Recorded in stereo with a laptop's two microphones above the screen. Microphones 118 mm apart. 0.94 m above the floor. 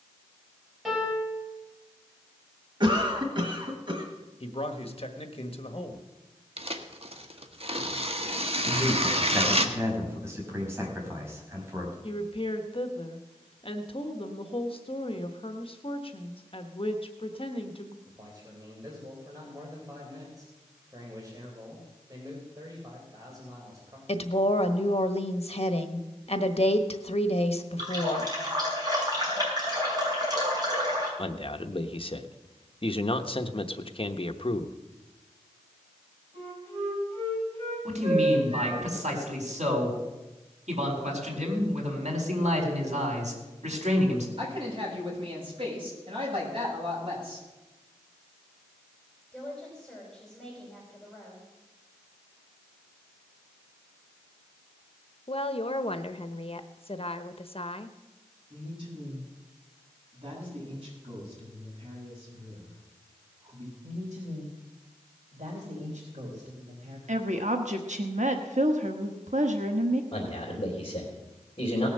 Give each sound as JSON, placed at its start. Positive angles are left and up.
{"t": 0.8, "sound": "a piano", "side_deg": -5, "distance_m": 7.5}
{"t": 2.8, "sound": "a cough", "side_deg": -40, "distance_m": 1.5}
{"t": 4.4, "sound": "a man speaking", "side_deg": 50, "distance_m": 1.5}
{"t": 6.6, "sound": "tearing paper", "side_deg": -50, "distance_m": 1.2}
{"t": 8.7, "sound": "a man speaking", "side_deg": -20, "distance_m": 5.5}
{"t": 12.0, "sound": "a woman speaking", "side_deg": 50, "distance_m": 1.2}
{"t": 18.1, "sound": "a man speaking", "side_deg": -30, "distance_m": 3.5}
{"t": 24.1, "sound": "a woman speaking", "side_deg": 55, "distance_m": 1.3}
{"t": 27.8, "sound": "a running tap", "side_deg": -30, "distance_m": 5.5}
{"t": 31.2, "sound": "a man speaking", "side_deg": 45, "distance_m": 1.0}
{"t": 36.3, "sound": "a flute", "side_deg": -45, "distance_m": 8.0}
{"t": 37.9, "sound": "a man speaking", "side_deg": -70, "distance_m": 4.0}
{"t": 44.4, "sound": "a woman speaking", "side_deg": -45, "distance_m": 6.5}
{"t": 49.3, "sound": "a woman speaking", "side_deg": 5, "distance_m": 6.0}
{"t": 55.3, "sound": "a woman speaking", "side_deg": 50, "distance_m": 0.8}
{"t": 58.5, "sound": "a man speaking", "side_deg": -45, "distance_m": 7.0}
{"t": 63.8, "sound": "a man speaking", "side_deg": -65, "distance_m": 3.5}
{"t": 67.1, "sound": "a woman speaking", "side_deg": -75, "distance_m": 1.1}
{"t": 70.1, "sound": "a man speaking", "side_deg": 45, "distance_m": 3.5}